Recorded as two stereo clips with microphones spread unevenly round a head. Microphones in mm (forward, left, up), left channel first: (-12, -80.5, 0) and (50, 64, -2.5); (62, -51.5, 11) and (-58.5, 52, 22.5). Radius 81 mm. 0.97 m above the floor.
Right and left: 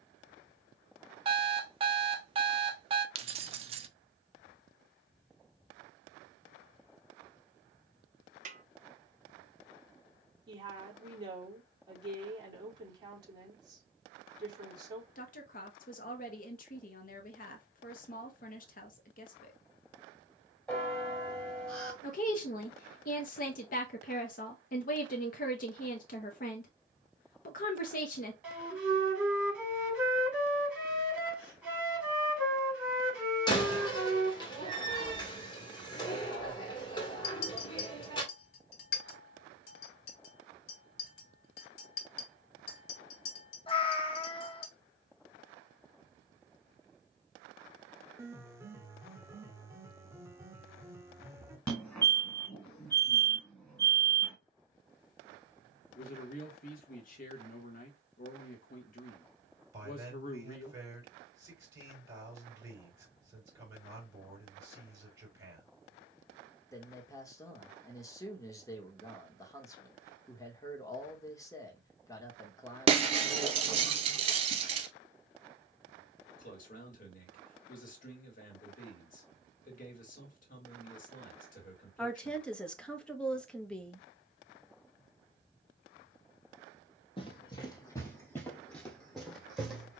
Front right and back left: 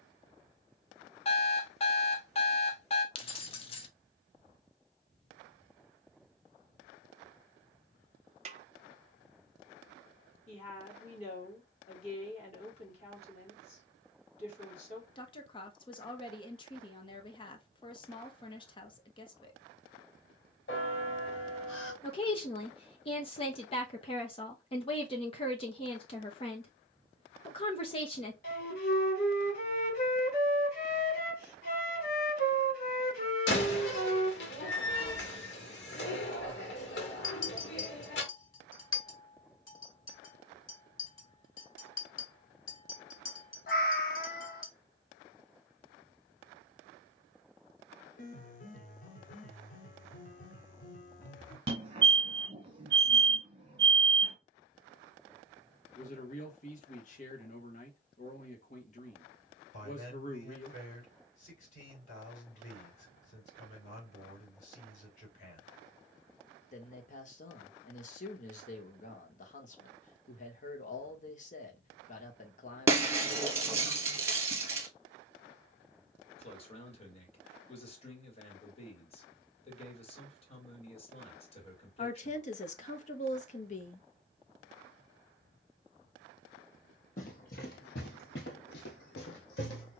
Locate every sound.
1.2 s an alarm clock: 10° left, 0.8 m
3.1 s keys jangling: 15° left, 0.6 m
8.4 s a snare drum: 95° left, 0.6 m
10.5 s a woman speaking: 5° left, 2.5 m
15.2 s a woman speaking: 95° right, 0.9 m
20.7 s a bell: 30° right, 1.8 m
22.0 s a woman speaking: 90° right, 0.8 m
28.4 s a flute: 10° right, 2.5 m
33.5 s a door slam: 50° right, 1.6 m
37.2 s a clink: 105° right, 1.9 m
43.7 s a cat meowing: 65° right, 0.7 m
48.2 s a piano: 5° right, 0.9 m
51.7 s a fire alarm: 165° left, 1.4 m
56.0 s a man speaking: 80° right, 1.1 m
59.7 s a man speaking: straight ahead, 3 m
66.7 s a man speaking: 50° right, 1.3 m
72.9 s breaking glass: 85° left, 1.1 m
76.4 s a man speaking: 85° right, 1.8 m
82.0 s a woman speaking: 30° right, 0.9 m
87.2 s running footsteps: 70° right, 1.5 m; by 90.0 s 20° right, 2.5 m